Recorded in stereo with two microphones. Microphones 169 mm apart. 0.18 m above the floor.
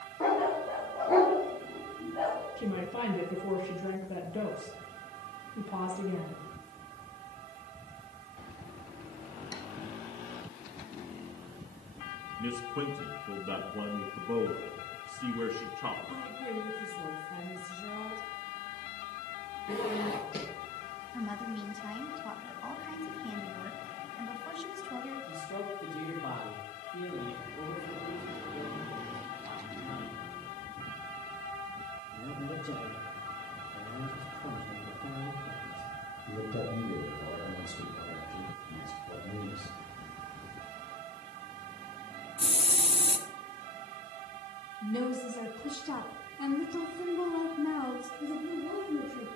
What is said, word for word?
She might find it before she drank that dose. He paused again. Miss Quinton killed that one with the bow. See where she chopped it. I agree with this little friend, Missus Gerald. Her mother, meantime, taught her all kinds of handiwork, and before she was twelve years old, he stroked the dear body, feeling it over the reasons for getting it. He opened it gently, and arms was plunged into the fine darkness. He looked up eagerly while our monster corrected and asked what news. Noses are pushed up, and little thimble-like mouths with a blue wolf in the tree.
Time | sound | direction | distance
0.2 | a dog barking | 25° left (ahead or behind) | 7 m
2.6 | a woman speaking | 30° left (ahead or behind) | 3.5 m
9.5 | tapping | 25° left (ahead or behind) | 1.8 m
12.4 | a man speaking | 15° right (ahead or behind) | 1.6 m
16.1 | a woman speaking | 40° left (ahead or behind) | 3.5 m
19.7 | a zipper | 80° left | 7.5 m
21.1 | a woman speaking | centre (ahead or behind) | 1.6 m
25.3 | a man speaking | 50° left (ahead or behind) | 6 m
32.1 | a man speaking | 50° left (ahead or behind) | 6 m
36.3 | a man speaking | 75° left (ahead or behind) | 6 m
42.4 | a hiss | 35° right (ahead or behind) | 1.1 m
44.8 | a woman speaking | 25° left (ahead or behind) | 1.4 m
48.2 | a woman speaking | 60° left (ahead or behind) | 3 m